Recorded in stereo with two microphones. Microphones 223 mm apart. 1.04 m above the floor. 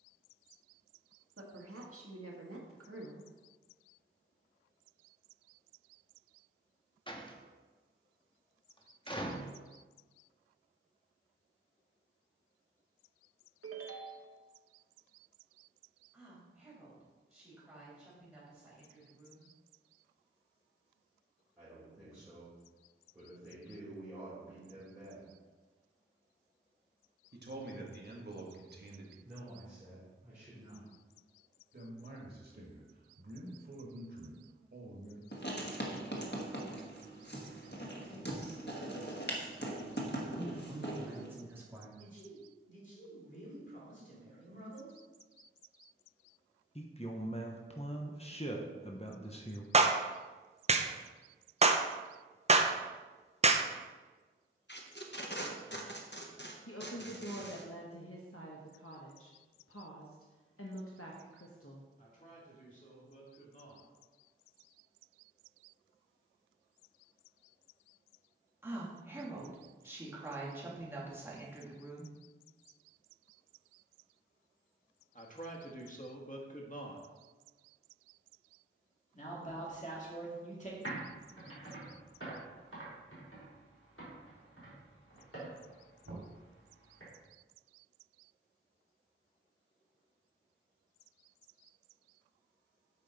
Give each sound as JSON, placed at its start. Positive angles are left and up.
{"t": 1.4, "sound": "a woman speaking", "side_deg": -80, "distance_m": 1.5}
{"t": 7.1, "sound": "a door slam", "side_deg": 20, "distance_m": 0.8}
{"t": 13.6, "sound": "a ringtone", "side_deg": -80, "distance_m": 0.8}
{"t": 16.1, "sound": "a woman speaking", "side_deg": -10, "distance_m": 3.5}
{"t": 21.6, "sound": "a man speaking", "side_deg": -10, "distance_m": 3.5}
{"t": 27.3, "sound": "a man speaking", "side_deg": -50, "distance_m": 1.5}
{"t": 29.2, "sound": "a man speaking", "side_deg": -10, "distance_m": 3.5}
{"t": 31.7, "sound": "a man speaking", "side_deg": -50, "distance_m": 1.5}
{"t": 35.3, "sound": "writing", "side_deg": 50, "distance_m": 1.3}
{"t": 40.3, "sound": "a man speaking", "side_deg": -10, "distance_m": 2.5}
{"t": 42.0, "sound": "a man speaking", "side_deg": 55, "distance_m": 3.0}
{"t": 46.8, "sound": "a man speaking", "side_deg": 30, "distance_m": 0.8}
{"t": 49.7, "sound": "a clap", "side_deg": -30, "distance_m": 0.6}
{"t": 54.7, "sound": "tape being pulled", "side_deg": 50, "distance_m": 0.9}
{"t": 56.7, "sound": "a woman speaking", "side_deg": 75, "distance_m": 0.9}
{"t": 62.0, "sound": "a man speaking", "side_deg": 35, "distance_m": 2.0}
{"t": 68.6, "sound": "a woman speaking", "side_deg": -10, "distance_m": 1.9}
{"t": 75.2, "sound": "a man speaking", "side_deg": 35, "distance_m": 1.2}
{"t": 79.2, "sound": "a man speaking", "side_deg": 35, "distance_m": 2.0}
{"t": 80.8, "sound": "typing on a keyboard", "side_deg": 65, "distance_m": 4.0}
{"t": 86.0, "sound": "knocking", "side_deg": -75, "distance_m": 2.5}